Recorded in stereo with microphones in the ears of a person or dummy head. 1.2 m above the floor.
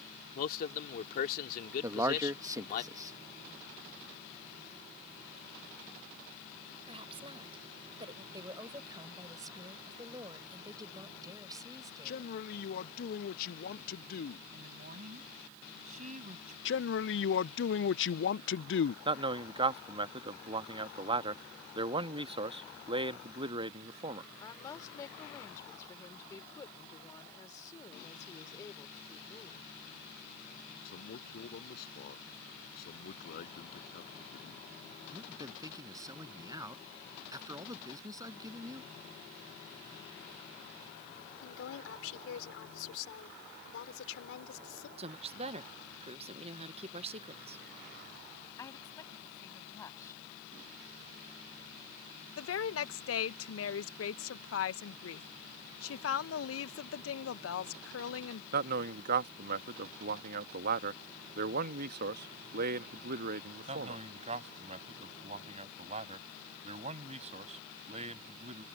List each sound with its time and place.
0.3 s a man speaking: 55° left (ahead or behind)
1.8 s a man speaking: 15° right (ahead or behind)
6.9 s a woman speaking: 30° right (ahead or behind)
8.3 s a woman speaking: 20° right (ahead or behind)
12.1 s a man speaking: 55° left (ahead or behind)
14.5 s a woman speaking: 45° right (ahead or behind)
16.6 s a man speaking: 55° left (ahead or behind)
19.1 s a man speaking: 30° right (ahead or behind)
24.4 s a woman speaking: 25° left (ahead or behind)
30.9 s a man speaking: 60° left (ahead or behind)
35.1 s a man speaking: 15° right (ahead or behind)
41.4 s a woman speaking: 85° left
45.0 s a woman speaking: 30° right (ahead or behind)
48.6 s a woman speaking: 15° left (ahead or behind)
52.4 s a woman speaking: 75° left (ahead or behind)
58.5 s a man speaking: 55° right (ahead or behind)
63.7 s a man speaking: 35° right (ahead or behind)